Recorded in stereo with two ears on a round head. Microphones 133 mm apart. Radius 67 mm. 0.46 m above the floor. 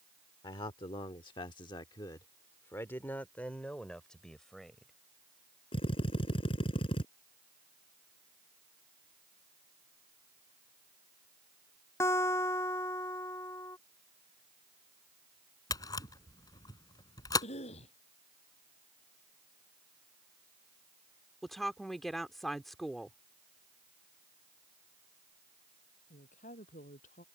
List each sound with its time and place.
0.4 s a man speaking: 30° left (ahead or behind); by 4.9 s centre (ahead or behind)
5.7 s a drill: 40° left (ahead or behind)
12.0 s a guitar: 20° left (ahead or behind)
15.7 s a camera shutter: 25° left (ahead or behind)
17.4 s a cough: 45° left (ahead or behind)
21.4 s a woman speaking: centre (ahead or behind)
26.1 s a woman speaking: 55° left (ahead or behind)